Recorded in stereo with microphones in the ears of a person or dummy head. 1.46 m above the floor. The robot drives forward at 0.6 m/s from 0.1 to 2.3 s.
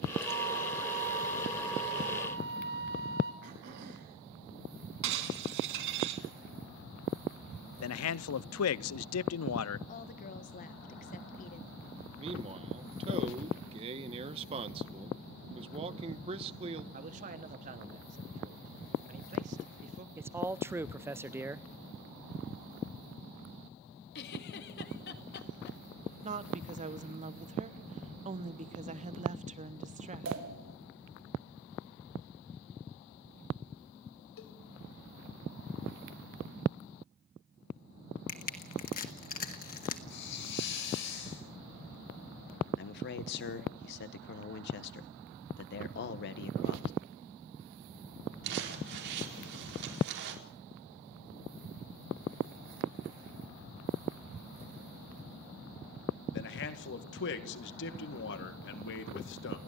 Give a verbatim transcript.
Then a handful of twigs is dipped in water. All the girls laughed except Edith. Meanwhile, Toad, gay and irresponsible, was walking briskly. I will try another plan on that, said the Druid. Any place before? It's all true, Professor dear. Not because I was in love with her, only because I had left her in distress. I'm afraid, sir, he said to Colonel Winchester, that they're already en route. Then a handful of twigs is dipped in water and weighed with stones.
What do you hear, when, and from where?
0.2 s a flute: 55° right (ahead or behind), 2.0 m
3.4 s throat clearing: 55° right (ahead or behind), 6.5 m
5.0 s breaking glass: 60° right (ahead or behind), 3 m
7.8 s a man speaking: 75° left (ahead or behind), 0.5 m
9.9 s a woman speaking: 45° left (ahead or behind), 1.4 m
12.2 s a man speaking: 30° right (ahead or behind), 1.0 m
16.9 s a man speaking: 35° right (ahead or behind), 1.4 m
20.1 s a man speaking: 10° right (ahead or behind), 0.5 m
24.1 s a giggle: 55° left (ahead or behind), 1.9 m
26.2 s a woman speaking: 35° right (ahead or behind), 1.0 m
30.2 s a pop: 65° right (ahead or behind), 4 m
34.4 s a cowbell: 70° left (ahead or behind), 3 m
38.3 s crushing: 40° left (ahead or behind), 1.8 m
40.1 s a hiss: 65° left (ahead or behind), 5 m
42.8 s a man speaking: 55° left (ahead or behind), 1.0 m
48.4 s crumpling: 55° right (ahead or behind), 4.5 m
56.3 s a man speaking: 65° left (ahead or behind), 1.8 m